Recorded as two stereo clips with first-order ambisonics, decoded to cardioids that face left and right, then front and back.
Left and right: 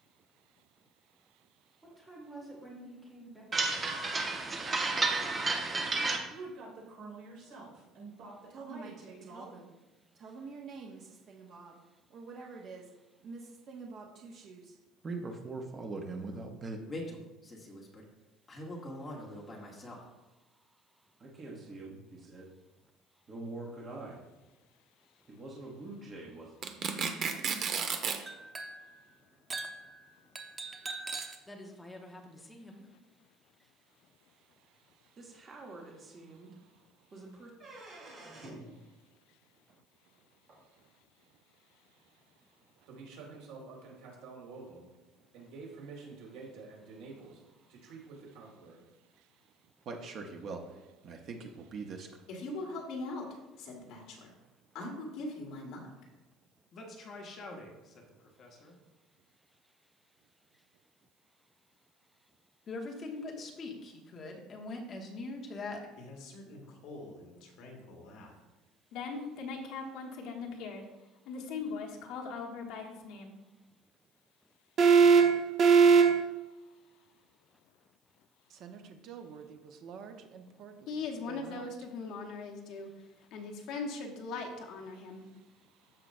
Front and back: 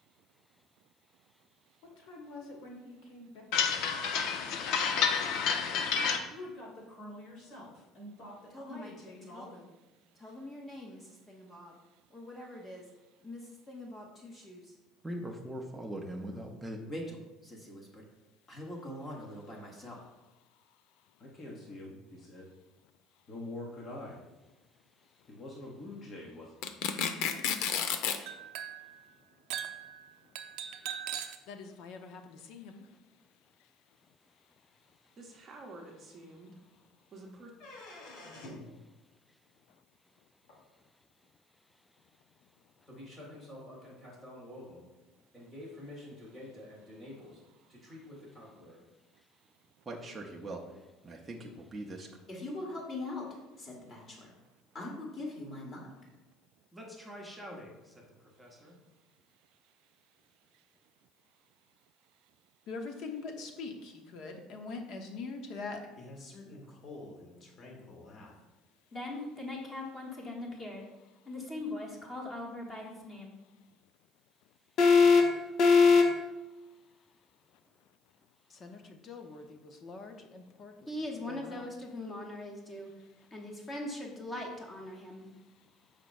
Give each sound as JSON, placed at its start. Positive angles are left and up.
{"t": 1.8, "sound": "a woman speaking", "azimuth_deg": -10, "distance_m": 2.0}
{"t": 3.5, "sound": "a chime", "azimuth_deg": -20, "distance_m": 0.7}
{"t": 6.3, "sound": "a woman speaking", "azimuth_deg": -55, "distance_m": 3.0}
{"t": 8.5, "sound": "a woman speaking", "azimuth_deg": -70, "distance_m": 0.9}
{"t": 15.0, "sound": "a man speaking", "azimuth_deg": -110, "distance_m": 0.7}
{"t": 16.9, "sound": "a man speaking", "azimuth_deg": 45, "distance_m": 1.2}
{"t": 21.2, "sound": "a man speaking", "azimuth_deg": -40, "distance_m": 1.0}
{"t": 26.6, "sound": "tearing paper", "azimuth_deg": -30, "distance_m": 0.6}
{"t": 28.3, "sound": "a clink", "azimuth_deg": -165, "distance_m": 0.6}
{"t": 31.5, "sound": "a woman speaking", "azimuth_deg": 10, "distance_m": 0.8}
{"t": 35.2, "sound": "a woman speaking", "azimuth_deg": -145, "distance_m": 1.1}
{"t": 37.6, "sound": "a squeak", "azimuth_deg": -25, "distance_m": 2.5}
{"t": 42.9, "sound": "a man speaking", "azimuth_deg": -85, "distance_m": 3.0}
{"t": 49.9, "sound": "a man speaking", "azimuth_deg": -115, "distance_m": 0.7}
{"t": 52.3, "sound": "a woman speaking", "azimuth_deg": 60, "distance_m": 1.9}
{"t": 56.7, "sound": "a man speaking", "azimuth_deg": 95, "distance_m": 1.0}
{"t": 62.7, "sound": "a woman speaking", "azimuth_deg": 35, "distance_m": 1.0}
{"t": 66.0, "sound": "a man speaking", "azimuth_deg": 60, "distance_m": 1.6}
{"t": 68.9, "sound": "a woman speaking", "azimuth_deg": 75, "distance_m": 1.3}
{"t": 74.8, "sound": "an alarm", "azimuth_deg": -40, "distance_m": 1.1}
{"t": 78.5, "sound": "a woman speaking", "azimuth_deg": -60, "distance_m": 0.7}
{"t": 80.9, "sound": "a woman speaking", "azimuth_deg": 75, "distance_m": 1.0}